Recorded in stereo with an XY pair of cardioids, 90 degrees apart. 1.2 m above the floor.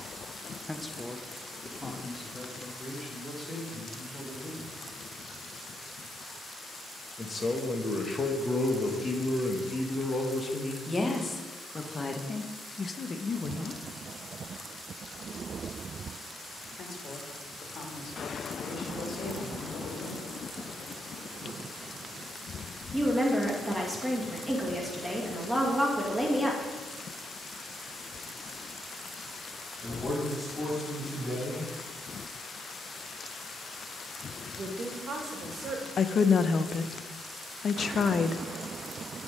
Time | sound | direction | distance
0.7 | a man speaking | 5° left | 0.6 m
7.2 | a man speaking | 30° left | 1.4 m
10.9 | a woman speaking | 20° left | 1.2 m
12.3 | a woman speaking | 40° left | 0.7 m
16.8 | a man speaking | 55° left | 2 m
22.9 | a woman speaking | 5° right | 2.0 m
29.8 | a man speaking | 5° right | 3.5 m
34.4 | a woman speaking | 55° right | 1.6 m
36.0 | a woman speaking | 50° left | 0.6 m